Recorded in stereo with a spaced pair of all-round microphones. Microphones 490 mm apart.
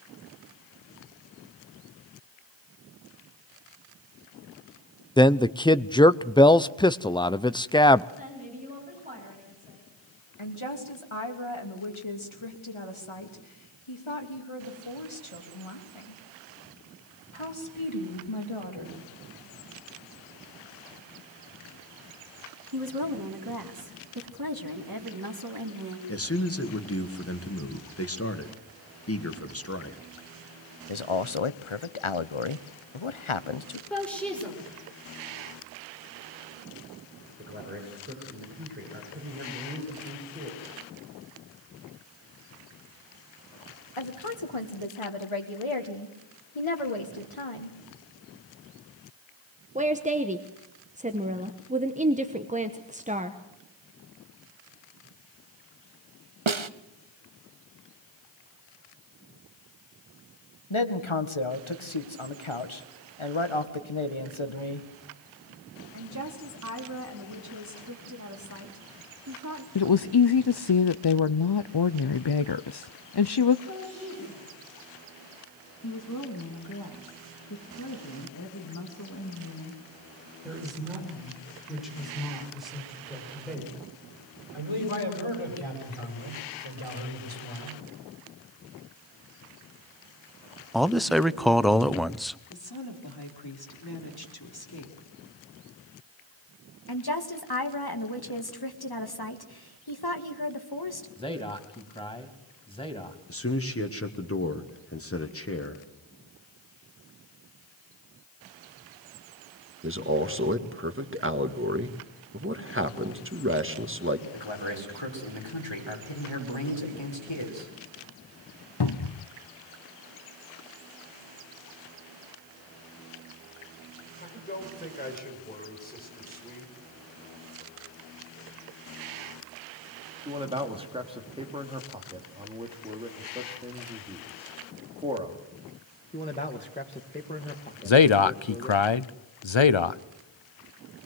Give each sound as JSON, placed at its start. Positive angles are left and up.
{"t": 5.2, "sound": "a man speaking", "side_deg": 10, "distance_m": 0.6}
{"t": 8.1, "sound": "a woman speaking", "side_deg": -15, "distance_m": 9.5}
{"t": 10.4, "sound": "a woman speaking", "side_deg": 70, "distance_m": 3.0}
{"t": 17.3, "sound": "a woman speaking", "side_deg": 80, "distance_m": 4.0}
{"t": 22.7, "sound": "a woman speaking", "side_deg": -45, "distance_m": 2.5}
{"t": 26.1, "sound": "a man speaking", "side_deg": 30, "distance_m": 1.7}
{"t": 30.9, "sound": "a man speaking", "side_deg": 75, "distance_m": 0.9}
{"t": 33.9, "sound": "a woman speaking", "side_deg": 0, "distance_m": 6.5}
{"t": 37.4, "sound": "a man speaking", "side_deg": -20, "distance_m": 6.0}
{"t": 44.0, "sound": "a woman speaking", "side_deg": 80, "distance_m": 1.6}
{"t": 49.8, "sound": "a woman speaking", "side_deg": -15, "distance_m": 1.0}
{"t": 56.5, "sound": "a snare drum", "side_deg": -70, "distance_m": 0.9}
{"t": 60.7, "sound": "a man speaking", "side_deg": 70, "distance_m": 2.0}
{"t": 65.9, "sound": "a woman speaking", "side_deg": -35, "distance_m": 3.5}
{"t": 69.8, "sound": "a woman speaking", "side_deg": 55, "distance_m": 0.6}
{"t": 73.7, "sound": "a woman speaking", "side_deg": -30, "distance_m": 9.5}
{"t": 75.8, "sound": "a woman speaking", "side_deg": 40, "distance_m": 3.0}
{"t": 80.4, "sound": "a man speaking", "side_deg": 0, "distance_m": 8.0}
{"t": 84.5, "sound": "a man speaking", "side_deg": 70, "distance_m": 8.5}
{"t": 90.7, "sound": "a man speaking", "side_deg": 0, "distance_m": 0.7}
{"t": 92.5, "sound": "a woman speaking", "side_deg": 50, "distance_m": 3.5}
{"t": 96.9, "sound": "a woman speaking", "side_deg": 50, "distance_m": 2.0}
{"t": 101.2, "sound": "a man speaking", "side_deg": 10, "distance_m": 2.5}
{"t": 103.3, "sound": "a man speaking", "side_deg": 30, "distance_m": 1.3}
{"t": 109.8, "sound": "a man speaking", "side_deg": -25, "distance_m": 1.6}
{"t": 114.3, "sound": "a man speaking", "side_deg": 60, "distance_m": 5.5}
{"t": 118.8, "sound": "a cupboard door", "side_deg": 55, "distance_m": 0.7}
{"t": 124.2, "sound": "a man speaking", "side_deg": 20, "distance_m": 6.0}
{"t": 130.2, "sound": "a man speaking", "side_deg": -10, "distance_m": 3.0}
{"t": 136.1, "sound": "a man speaking", "side_deg": 15, "distance_m": 1.7}
{"t": 137.8, "sound": "a man speaking", "side_deg": 65, "distance_m": 0.7}